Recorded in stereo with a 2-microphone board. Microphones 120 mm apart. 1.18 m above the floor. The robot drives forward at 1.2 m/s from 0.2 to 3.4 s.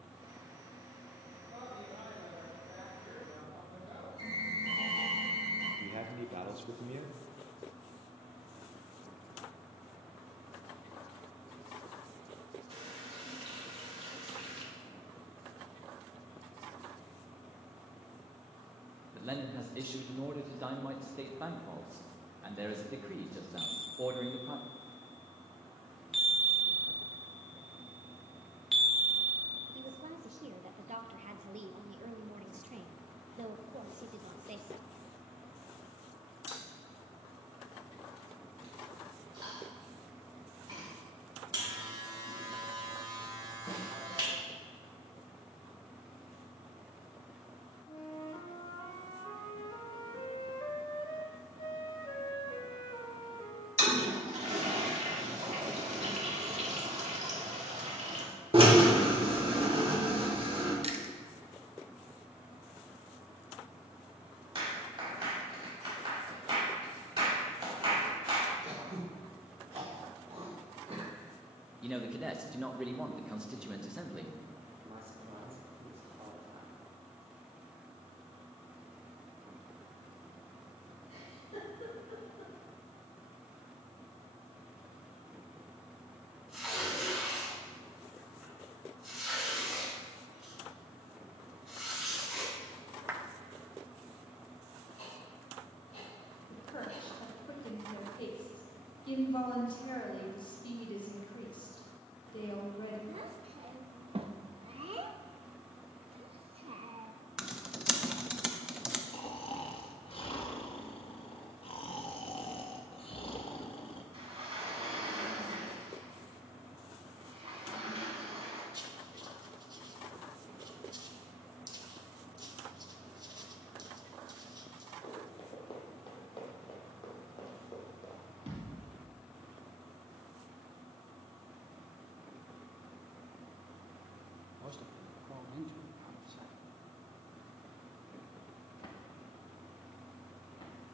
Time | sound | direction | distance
1.5 | a woman speaking | 75° right (ahead or behind) | 3 m
4.2 | an alarm | 50° right (ahead or behind) | 3 m
5.8 | a man speaking | 70° right (ahead or behind) | 0.7 m
12.7 | a running tap | 50° right (ahead or behind) | 1.1 m
19.1 | a man speaking | 20° right (ahead or behind) | 0.8 m
23.6 | a chime | centre (ahead or behind) | 1.2 m
29.8 | a woman speaking | 85° right | 0.6 m
36.5 | a pop | 65° right (ahead or behind) | 2 m
39.3 | chewing | 40° right (ahead or behind) | 4 m
41.5 | a buzzer | 35° right (ahead or behind) | 1.6 m
43.7 | a snare drum | 25° left (ahead or behind) | 1.6 m
47.9 | a flute | 40° left (ahead or behind) | 0.8 m
53.8 | a toilet flushing | 70° right (ahead or behind) | 1.6 m
58.5 | a drill | 50° right (ahead or behind) | 1.5 m
60.8 | chewing | 60° right (ahead or behind) | 0.7 m
64.5 | a clap | 45° right (ahead or behind) | 2.5 m
68.7 | throat clearing | 55° right (ahead or behind) | 1.5 m
71.8 | a man speaking | 10° right (ahead or behind) | 1.0 m
74.8 | a man speaking | 50° right (ahead or behind) | 1.8 m
81.1 | a giggle | 60° left (ahead or behind) | 3.5 m
86.5 | tearing paper | centre (ahead or behind) | 3.5 m
93.1 | a clap | 20° right (ahead or behind) | 0.7 m
95.0 | ticking | 85° left | 3 m
96.5 | a woman speaking | 40° left (ahead or behind) | 1.1 m
103.1 | a child speaking | 50° right (ahead or behind) | 0.6 m
107.4 | typing on a keyboard | 5° right (ahead or behind) | 0.6 m
109.1 | snoring | 50° left (ahead or behind) | 0.7 m
114.1 | a sliding door | 55° right (ahead or behind) | 1.7 m
118.7 | writing | 35° right (ahead or behind) | 0.7 m
125.0 | running footsteps | 50° left (ahead or behind) | 1.8 m
128.5 | a thud | 60° right (ahead or behind) | 3 m
134.6 | a man speaking | 40° right (ahead or behind) | 0.6 m
138.8 | a drawer | 40° left (ahead or behind) | 0.8 m